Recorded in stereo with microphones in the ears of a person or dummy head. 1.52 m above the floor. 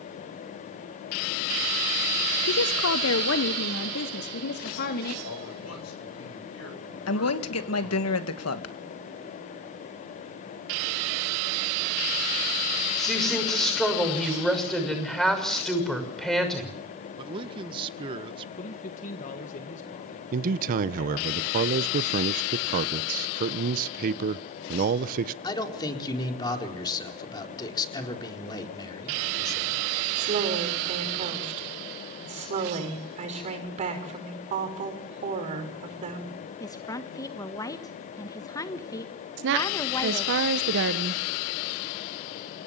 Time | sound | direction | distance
2.5 | a woman speaking | 75° left (ahead or behind) | 1.0 m
5.2 | a man speaking | 80° left | 8.5 m
7.1 | a woman speaking | 85° left | 2 m
13.0 | a woman speaking | centre (ahead or behind) | 6 m
17.2 | a man speaking | 30° right (ahead or behind) | 1.9 m
18.6 | a man speaking | 45° left (ahead or behind) | 1.8 m
20.3 | a man speaking | 50° right (ahead or behind) | 0.8 m
25.4 | a man speaking | 25° left (ahead or behind) | 4 m
30.1 | a woman speaking | 45° right (ahead or behind) | 5.5 m
36.6 | a woman speaking | 15° left (ahead or behind) | 1.5 m
39.4 | a woman speaking | 65° right (ahead or behind) | 1.3 m